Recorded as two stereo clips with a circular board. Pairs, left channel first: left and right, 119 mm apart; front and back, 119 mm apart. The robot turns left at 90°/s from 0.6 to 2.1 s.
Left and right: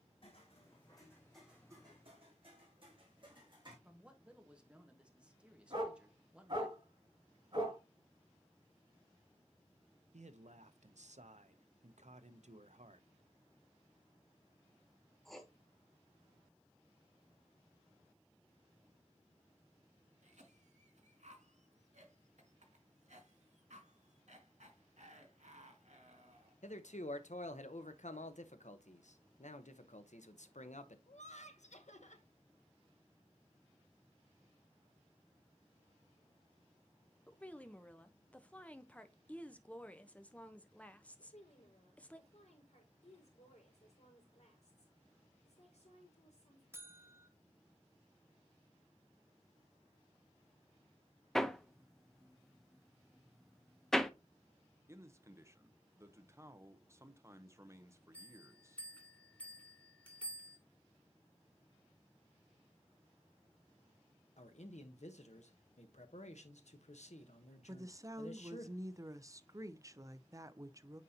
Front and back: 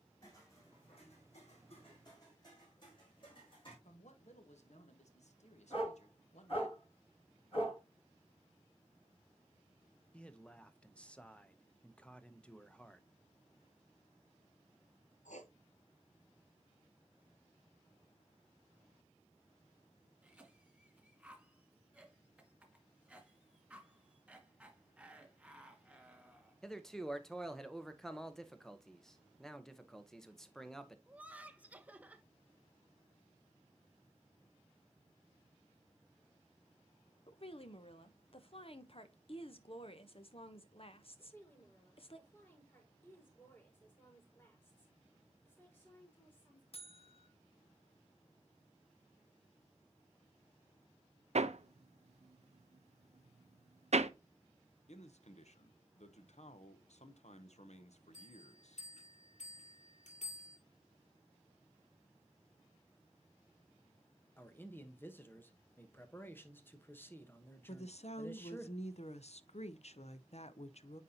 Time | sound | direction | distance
0.2 | footsteps | 60° left | 3.5 m
3.9 | a man speaking | 10° right | 1.3 m
5.7 | a dog barking | 40° right | 5.5 m
10.1 | a man speaking | 80° right | 0.7 m
15.2 | writing | straight ahead | 1.0 m
20.2 | a cough | 100° right | 1.9 m
26.6 | a man speaking | 85° left | 0.8 m
31.1 | laughter | 100° left | 0.9 m
37.3 | a woman speaking | 15° left | 0.7 m
41.2 | a woman speaking | 75° left | 4 m
46.7 | a buzzer | 25° right | 0.8 m
51.4 | hammering | 175° left | 0.6 m
54.9 | a man speaking | 25° right | 0.8 m
58.1 | a bell | 10° left | 2.5 m
64.4 | a man speaking | 75° left | 1.0 m
67.7 | a woman speaking | 30° right | 0.6 m